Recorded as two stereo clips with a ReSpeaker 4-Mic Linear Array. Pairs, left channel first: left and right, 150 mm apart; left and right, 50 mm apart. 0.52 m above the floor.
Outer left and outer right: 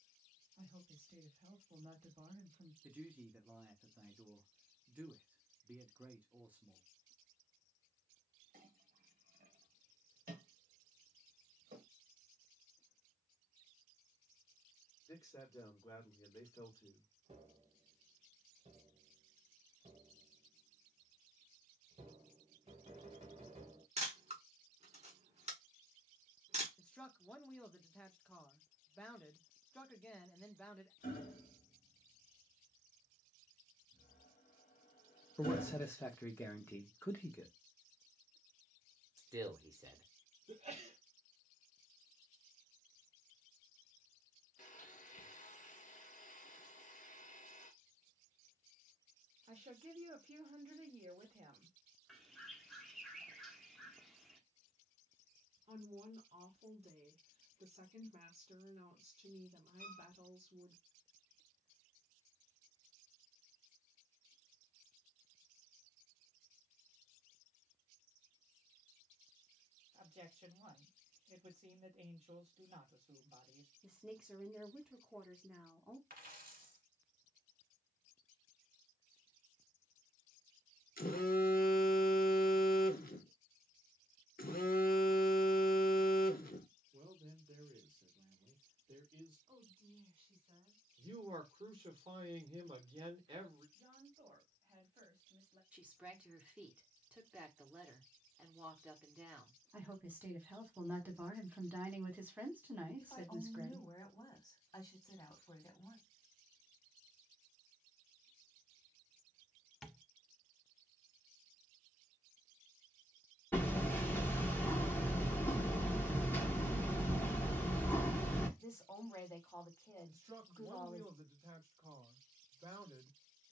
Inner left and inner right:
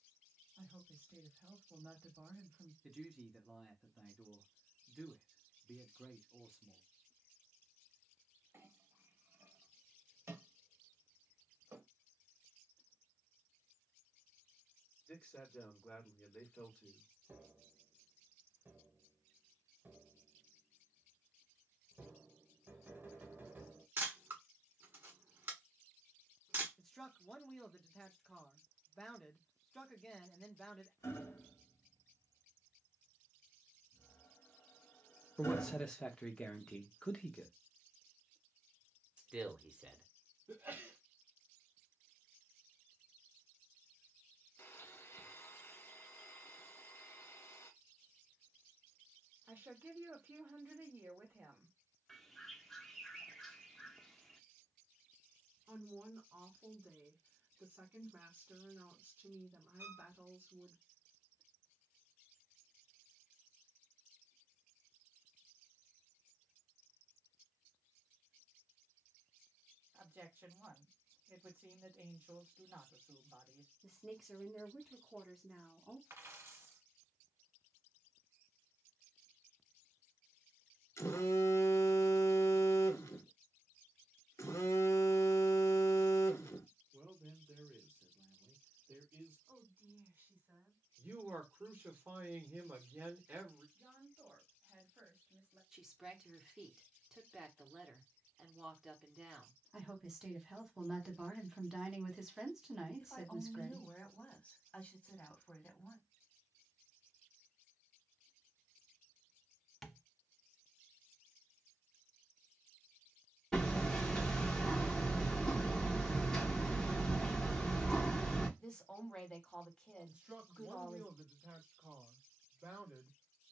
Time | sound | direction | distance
0.6 | a woman speaking | 50° right (ahead or behind) | 1.9 m
2.8 | a man speaking | 10° right (ahead or behind) | 0.6 m
8.5 | a clink | 70° right (ahead or behind) | 1.2 m
15.1 | a man speaking | 25° left (ahead or behind) | 1.4 m
17.3 | tapping | 45° right (ahead or behind) | 0.9 m
24.0 | a camera shutter | 45° right (ahead or behind) | 1.7 m
26.8 | a man speaking | 5° left (ahead or behind) | 0.8 m
31.0 | hammering | 70° left (ahead or behind) | 1.1 m
35.4 | a man speaking | 15° left (ahead or behind) | 0.7 m
39.2 | a man speaking | 25° right (ahead or behind) | 0.9 m
40.5 | a sneeze | 45° right (ahead or behind) | 1.0 m
44.6 | a blender | 60° left (ahead or behind) | 0.6 m
49.5 | a woman speaking | 50° right (ahead or behind) | 1.3 m
52.1 | a bird | centre (ahead or behind) | 0.7 m
55.7 | a woman speaking | 45° right (ahead or behind) | 1.7 m
59.8 | a violin | 70° right (ahead or behind) | 0.9 m
69.9 | a man speaking | 45° right (ahead or behind) | 1.3 m
73.8 | a woman speaking | 5° right (ahead or behind) | 0.9 m
76.1 | a dropped coin | 75° right (ahead or behind) | 1.3 m
81.0 | a phone buzzing | 80° left | 0.5 m
86.9 | a man speaking | 45° right (ahead or behind) | 1.7 m
89.5 | a woman speaking | 40° right (ahead or behind) | 2 m
91.0 | a man speaking | 35° right (ahead or behind) | 1.3 m
93.8 | a woman speaking | 25° right (ahead or behind) | 1.7 m
95.7 | a woman speaking | 10° right (ahead or behind) | 1.1 m
99.7 | a woman speaking | 10° right (ahead or behind) | 1.2 m
103.0 | a woman speaking | 25° left (ahead or behind) | 1.6 m
109.8 | tapping | centre (ahead or behind) | 0.7 m
113.5 | hammering | 15° left (ahead or behind) | 1.2 m
118.6 | a woman speaking | 20° left (ahead or behind) | 1.2 m
120.1 | a man speaking | 25° right (ahead or behind) | 1.3 m